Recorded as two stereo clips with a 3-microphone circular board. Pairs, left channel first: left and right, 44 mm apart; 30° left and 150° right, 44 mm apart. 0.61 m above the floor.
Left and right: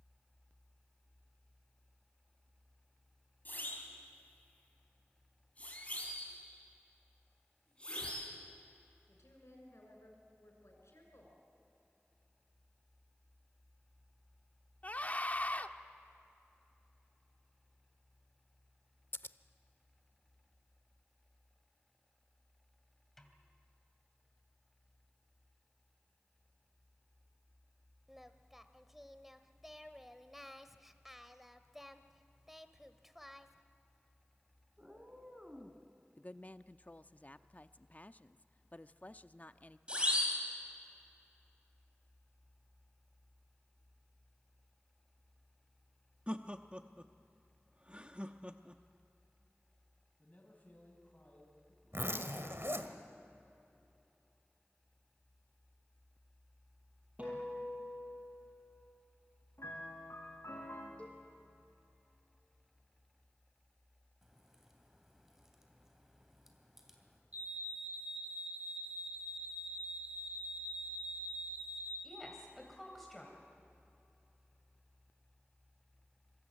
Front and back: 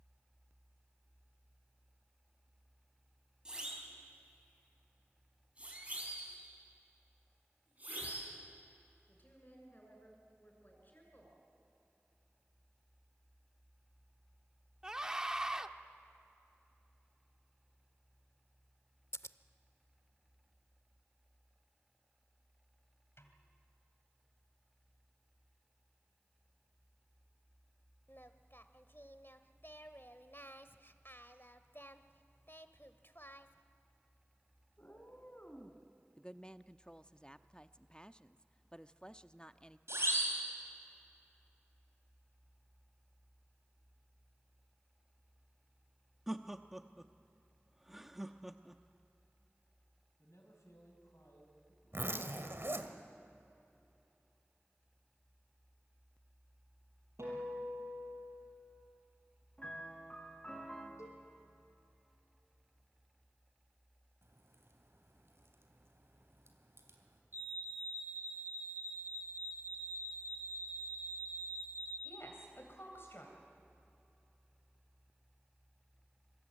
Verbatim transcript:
Mocha and Tino, they're really nice. I love them. They poop twice. Ooh. The good man controls his appetites and passions, but his flesh is not any... But never feeling quiet. Yes, a clock struck.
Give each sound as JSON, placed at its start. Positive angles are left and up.
{"t": 3.5, "sound": "a siren", "azimuth_deg": 135, "distance_m": 5.0}
{"t": 9.1, "sound": "a woman speaking", "azimuth_deg": 75, "distance_m": 6.5}
{"t": 14.8, "sound": "a scream", "azimuth_deg": 135, "distance_m": 1.1}
{"t": 19.1, "sound": "scissors", "azimuth_deg": 50, "distance_m": 0.6}
{"t": 23.2, "sound": "a snare drum", "azimuth_deg": 5, "distance_m": 2.0}
{"t": 28.1, "sound": "singing", "azimuth_deg": -10, "distance_m": 1.0}
{"t": 34.8, "sound": "a cat meowing", "azimuth_deg": -20, "distance_m": 2.5}
{"t": 36.2, "sound": "a woman speaking", "azimuth_deg": 85, "distance_m": 0.6}
{"t": 39.9, "sound": "a siren", "azimuth_deg": -160, "distance_m": 5.0}
{"t": 46.3, "sound": "laughter", "azimuth_deg": -70, "distance_m": 0.7}
{"t": 50.2, "sound": "a man speaking", "azimuth_deg": 30, "distance_m": 5.0}
{"t": 51.9, "sound": "a zipper", "azimuth_deg": -120, "distance_m": 1.6}
{"t": 57.2, "sound": "a guitar", "azimuth_deg": -155, "distance_m": 7.0}
{"t": 59.6, "sound": "a piano", "azimuth_deg": 100, "distance_m": 6.5}
{"t": 61.0, "sound": "a cowbell", "azimuth_deg": 25, "distance_m": 6.0}
{"t": 64.2, "sound": "a crack", "azimuth_deg": -175, "distance_m": 3.0}
{"t": 67.3, "sound": "a fire alarm", "azimuth_deg": -140, "distance_m": 3.0}
{"t": 72.0, "sound": "a woman speaking", "azimuth_deg": 0, "distance_m": 3.5}